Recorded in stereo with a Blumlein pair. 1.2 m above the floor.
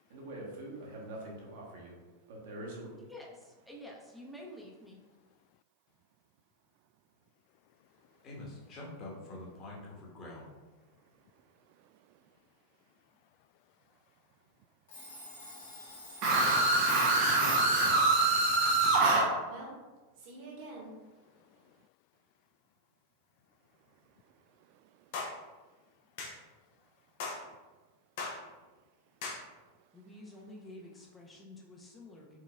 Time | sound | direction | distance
0.1 | a man speaking | 55° right | 1.2 m
3.0 | a woman speaking | 5° left | 0.8 m
8.2 | a man speaking | 30° left | 1.4 m
14.9 | an alarm clock | 60° left | 1.3 m
16.2 | a scream | 40° right | 0.7 m
19.5 | a woman speaking | 45° right | 1.4 m
25.1 | a clap | 50° left | 0.8 m
29.9 | a woman speaking | 15° left | 0.6 m